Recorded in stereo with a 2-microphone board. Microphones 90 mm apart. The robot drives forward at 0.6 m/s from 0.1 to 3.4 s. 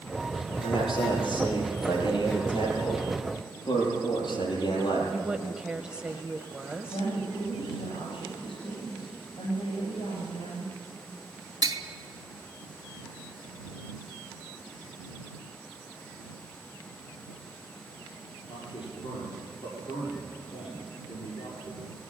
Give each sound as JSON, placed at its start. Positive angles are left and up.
{"t": 0.6, "sound": "a man speaking", "side_deg": 65, "distance_m": 7.5}
{"t": 5.1, "sound": "a woman speaking", "side_deg": -10, "distance_m": 1.6}
{"t": 6.9, "sound": "a woman speaking", "side_deg": 80, "distance_m": 9.0}
{"t": 11.6, "sound": "tapping", "side_deg": -45, "distance_m": 2.0}
{"t": 18.5, "sound": "a man speaking", "side_deg": 65, "distance_m": 8.0}